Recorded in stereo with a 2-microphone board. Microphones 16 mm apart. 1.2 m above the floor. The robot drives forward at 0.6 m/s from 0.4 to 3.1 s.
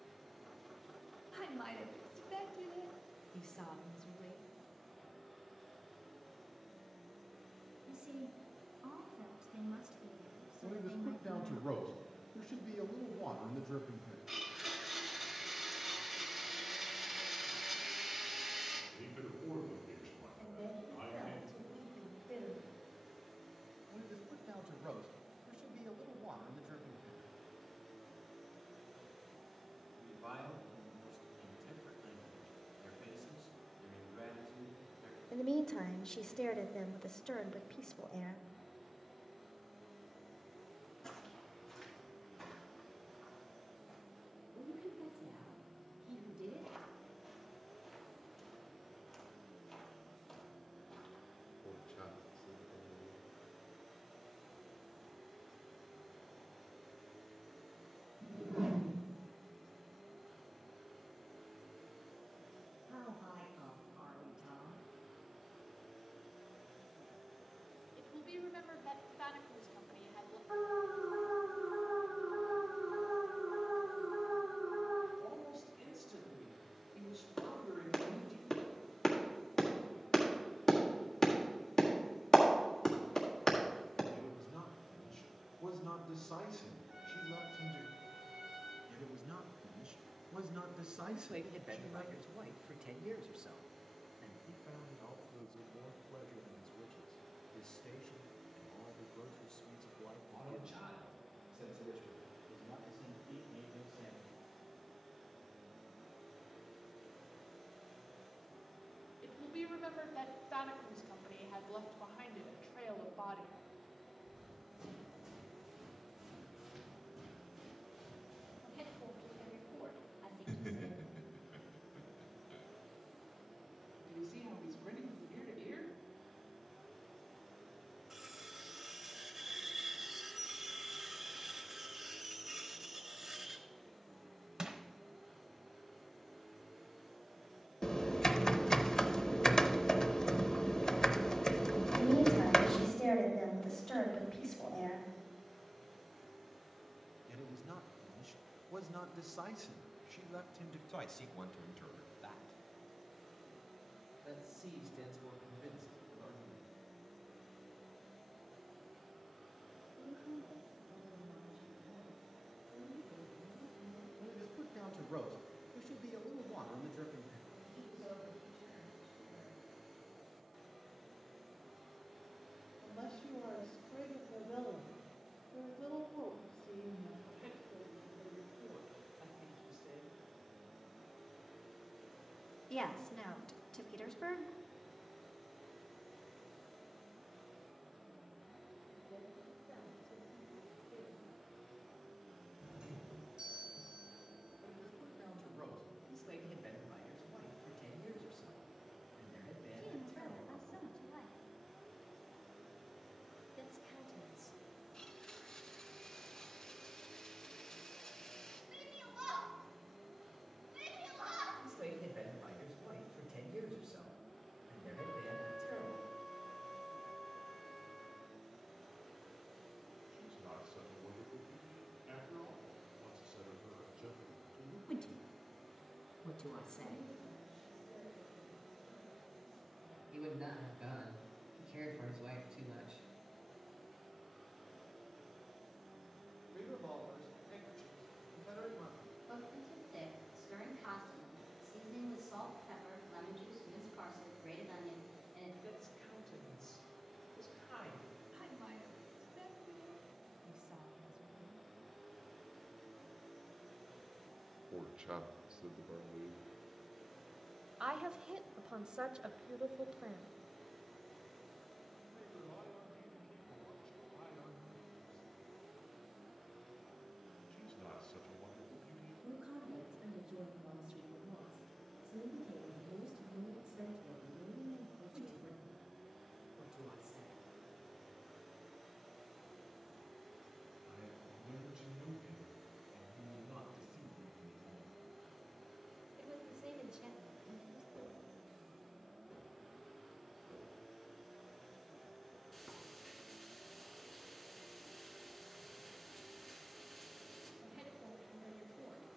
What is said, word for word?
I might have expected it, you sobbed miserably. You see, all felt they must be there so When it that is they put might be down to roast, nourished. there should be a little water in the dripping pan. A bitter gourd location like And that, then he I fell can... to weeping bitterly. When it is put down to roast, there should be a little water in the dripping pan. We reviled in the most intemperate language their baseness, their ingratitude, their... In the meantime, she stared at them with a stern but peaceful air. Will you confess now? He who did it? Poor child, sleeping in the wheel. How high up are we, Tom? It will be remembered that Banneker's company had... Almost instantly, he was floundering too deep. Yet it was not finished, was not decisive. She left him to... Yet it was not finished, was not decisive. Wade had been Ryder's wife for ten years or so. And he found in all foods more pleasure than his riches, his station, and all the grosser sweets of life could give him. Child, said Sir Richard, his moccasined feet made no sound. It will be remembered that Banneker's company had left behind it a trail of body. From headquarters, a report, I think he said. Did he see how he's grinning from ear to ear? In the meantime, she stared at them with a stern but peaceful air. Yet it was not finished, was not decisive. She left him to... So I seek one to interpret that. That C stands for convinced with argument. In Congress, there are magic words. Only they always know. When it is put down to roast, there should be a little water in the dripping pan. When the heat was over, he turned to her. Unless you are a sprig of nobility, there is little hope of seeing him. From headquarters, a report, I think he said. Yes, now, t- to Petersburg? And then he fell to weeping bitterly. When it is put down to roast, Miss Lady had been Ryder's wife for ten years or so, and there had been she a terrible... She and Ryder are so much alike. Its countenance. Leave me alone! Leave me alone! Miss Lady had been Ryder's wife for ten years or so, and there had been a terrible... She's not such a wonderful beauty after all, once said of her a gentleman to look at. Winter. What do I say? She stared at them with a stern but peaceful air. He would not have gone. He cared for his wife too much. Three revolvers, handkerchiefs, Confederate money. Cooked until thick, stirring constantly, seasoning with salt, pepper, lemon juice, minced parsley, grated onion, and it... Its countenance was kind. I might have expected it, you sobbed miserably. Poor child, said the barmaid. I have hit upon such a beautiful plan. You may rely on me to keep a watchful eye on her ears. She's not such a wonderful beauty. Through convents and the joint monastery were lost, soon became the most noted center of learning and culture in Britain. What do I say? I have learned to know him, and he will not deceive me any more. It was the same enchantment infused by... From headquarters with a report,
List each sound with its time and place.
1.3 s a woman speaking: 25° left (ahead or behind), 1.2 m; by 4.5 s 50° left (ahead or behind), 0.7 m
7.9 s a woman speaking: 80° right, 1.7 m
10.6 s a man speaking: 35° left (ahead or behind), 0.8 m
14.3 s a blender: 20° right (ahead or behind), 1.8 m
18.9 s a man speaking: 20° left (ahead or behind), 4.5 m
20.4 s a woman speaking: 25° right (ahead or behind), 5 m
23.9 s a man speaking: 85° right, 1.0 m
29.9 s a man speaking: 5° right (ahead or behind), 2.5 m
35.3 s a woman speaking: 45° left (ahead or behind), 0.6 m
41.0 s footsteps: 35° left (ahead or behind), 3 m; by 44.0 s 10° right (ahead or behind), 5.5 m
44.5 s a woman speaking: 80° right, 4 m
46.6 s footsteps: 25° right (ahead or behind), 2 m; by 51.2 s 35° left (ahead or behind), 3 m
51.6 s a man speaking: 70° left (ahead or behind), 1.5 m
58.2 s a whoosh: 35° right (ahead or behind), 0.9 m
62.9 s a man speaking: 70° right (ahead or behind), 1.8 m
68.0 s a woman speaking: 60° left (ahead or behind), 0.9 m
70.5 s an alarm: 20° right (ahead or behind), 1.9 m
75.2 s a woman speaking: 5° right (ahead or behind), 3.5 m
77.4 s a clap: 30° left (ahead or behind), 1.5 m
84.1 s a man speaking: 30° left (ahead or behind), 3 m
86.9 s a trumpet: 45° right (ahead or behind), 2.5 m
88.9 s a man speaking: 75° right (ahead or behind), 1.1 m
91.1 s a man speaking: 65° right (ahead or behind), 0.7 m
94.5 s a man speaking: 55° left (ahead or behind), 1.0 m
100.3 s a man speaking: 55° right (ahead or behind), 4 m
102.5 s a man speaking: centre (ahead or behind), 1.6 m
109.2 s a woman speaking: 55° left (ahead or behind), 1.2 m
114.2 s running footsteps: 50° right (ahead or behind), 3 m; by 119.6 s 5° right (ahead or behind), 5 m
118.6 s a woman speaking: 5° right (ahead or behind), 3.5 m
120.5 s laughter: 50° left (ahead or behind), 1.4 m
124.0 s a woman speaking: 10° right (ahead or behind), 3 m
128.1 s cutlery clinking: 25° right (ahead or behind), 0.9 m
134.6 s crushing: 50° right (ahead or behind), 0.9 m
137.8 s typing on a keyboard: 50° left (ahead or behind), 0.5 m
141.9 s a woman speaking: 40° left (ahead or behind), 5 m
147.3 s a man speaking: 10° right (ahead or behind), 0.7 m
150.9 s a man speaking: 25° left (ahead or behind), 0.6 m
154.2 s a man speaking: 25° right (ahead or behind), 2.5 m
160.0 s a woman speaking: 60° right (ahead or behind), 3.5 m
164.2 s a man speaking: 35° left (ahead or behind), 1.3 m
167.5 s a woman speaking: 20° left (ahead or behind), 4.5 m
172.8 s a woman speaking: 75° left (ahead or behind), 2.5 m
177.2 s a woman speaking: 45° right (ahead or behind), 3.5 m
182.7 s a woman speaking: 45° left (ahead or behind), 0.8 m
188.9 s a woman speaking: 55° left (ahead or behind), 2.5 m
192.6 s a doorbell: 80° right, 5.5 m
194.6 s a man speaking: 45° left (ahead or behind), 3 m
196.1 s a man speaking: 30° left (ahead or behind), 2.5 m
199.8 s a woman speaking: 65° left (ahead or behind), 0.9 m
203.6 s a woman speaking: 10° left (ahead or behind), 1.1 m
204.9 s a blender: 60° left (ahead or behind), 1.2 m
208.7 s a shout: 65° right (ahead or behind), 3.5 m
211.6 s a man speaking: 50° right (ahead or behind), 3.5 m
215.0 s a trumpet: 40° left (ahead or behind), 1.2 m
220.1 s a man speaking: 85° right, 2.5 m
224.9 s a woman speaking: 70° left (ahead or behind), 1.5 m
226.7 s a woman speaking: 35° left (ahead or behind), 5 m
230.1 s a man speaking: 75° right (ahead or behind), 3 m
236.5 s a man speaking: 40° left (ahead or behind), 3.5 m
239.3 s a woman speaking: centre (ahead or behind), 3.5 m
245.6 s a woman speaking: 30° left (ahead or behind), 3 m
248.3 s a woman speaking: 85° right, 1.8 m
254.7 s a man speaking: 75° right (ahead or behind), 0.6 m
257.8 s a woman speaking: 65° right (ahead or behind), 0.6 m
262.0 s a man speaking: 65° left (ahead or behind), 3 m
267.5 s a man speaking: 75° left (ahead or behind), 1.5 m
269.2 s a woman speaking: 85° right, 3.5 m
275.1 s a woman speaking: 55° right (ahead or behind), 3 m
280.9 s a man speaking: 55° right (ahead or behind), 5 m
286.2 s a woman speaking: 60° right (ahead or behind), 1.2 m
287.9 s tapping: 55° right (ahead or behind), 2 m
292.5 s frying: 10° left (ahead or behind), 2.5 m
297.6 s a woman speaking: 35° right (ahead or behind), 2.5 m